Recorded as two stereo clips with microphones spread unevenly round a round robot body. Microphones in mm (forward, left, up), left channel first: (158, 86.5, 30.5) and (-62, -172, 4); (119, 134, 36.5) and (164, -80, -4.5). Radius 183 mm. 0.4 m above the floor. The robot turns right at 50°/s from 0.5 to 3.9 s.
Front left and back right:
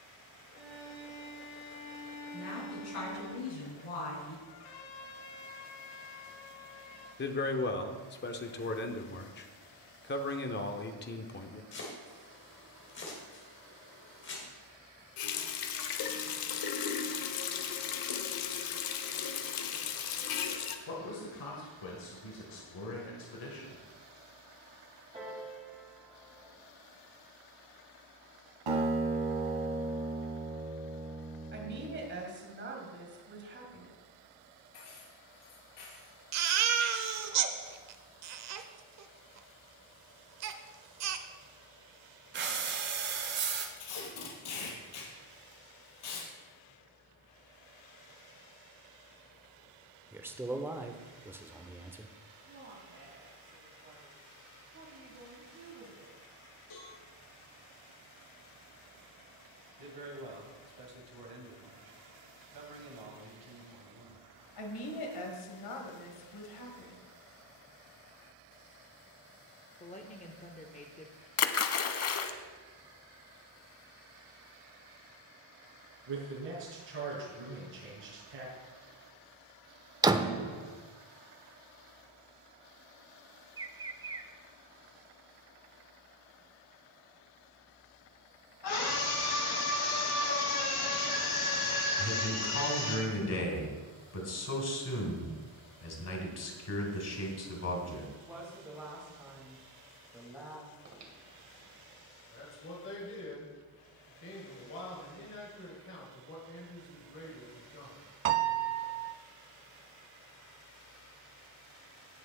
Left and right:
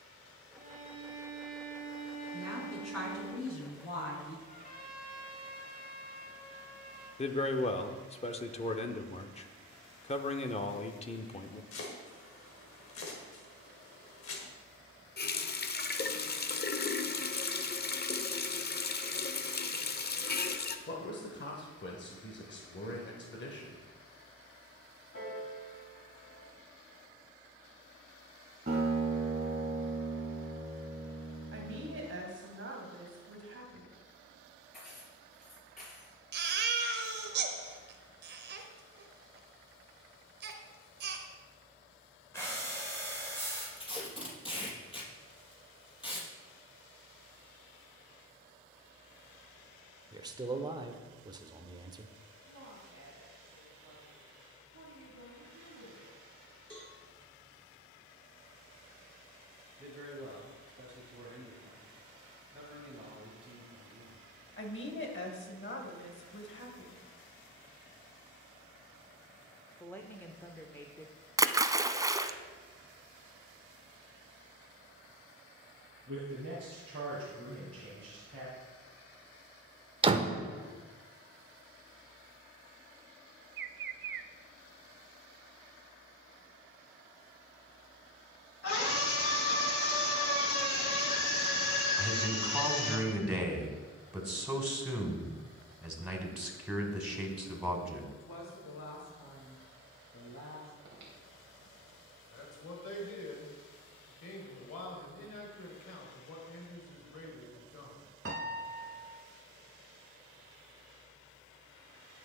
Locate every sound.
0.6 s a violin: 50° right, 1.3 m; by 3.3 s 90° left, 1.3 m
2.3 s a woman speaking: 15° right, 5 m; by 4.4 s 65° left, 5 m
4.5 s a trumpet: 50° left, 2 m
7.2 s a man speaking: 55° left, 0.8 m
11.7 s chopping: 105° left, 1.6 m
15.2 s a running tap: 55° left, 0.8 m
20.9 s a man speaking: 65° left, 1.5 m
25.1 s a piano: 155° left, 3.5 m
28.7 s a guitar: 145° right, 2 m
31.5 s a woman speaking: 80° right, 3 m
34.7 s keys jangling: 55° left, 5 m
36.3 s a baby crying: 100° right, 0.8 m
42.3 s breathing: 170° right, 1.0 m
43.8 s tape being pulled: 35° left, 3 m
50.1 s a man speaking: 60° right, 0.8 m
52.5 s a woman speaking: 85° right, 2.5 m
56.7 s a cowbell: 35° left, 4.5 m
59.8 s a man speaking: 145° right, 2.5 m
64.6 s a woman speaking: 70° left, 2.0 m
69.8 s a woman speaking: 5° left, 0.8 m
71.4 s a splash: straight ahead, 0.7 m
76.1 s a man speaking: 140° right, 5 m
80.0 s a door slam: 65° right, 0.8 m
83.6 s a bird: 55° right, 0.5 m
88.6 s a scream: 85° left, 4 m
92.0 s a man speaking: 5° left, 2.5 m
98.1 s a woman speaking: 145° left, 2.5 m
100.8 s breathing: 110° right, 2.5 m
102.3 s a man speaking: 105° left, 1.9 m
108.2 s a piano: 145° right, 0.7 m